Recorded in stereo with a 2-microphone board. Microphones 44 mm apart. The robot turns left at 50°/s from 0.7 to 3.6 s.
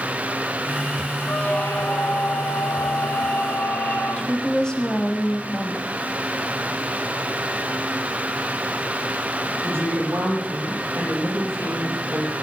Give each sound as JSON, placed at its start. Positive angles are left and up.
{"t": 1.3, "sound": "a squeak", "azimuth_deg": 155, "distance_m": 3.0}
{"t": 4.2, "sound": "a woman speaking", "side_deg": 20, "distance_m": 1.0}
{"t": 9.6, "sound": "a woman speaking", "side_deg": -60, "distance_m": 6.0}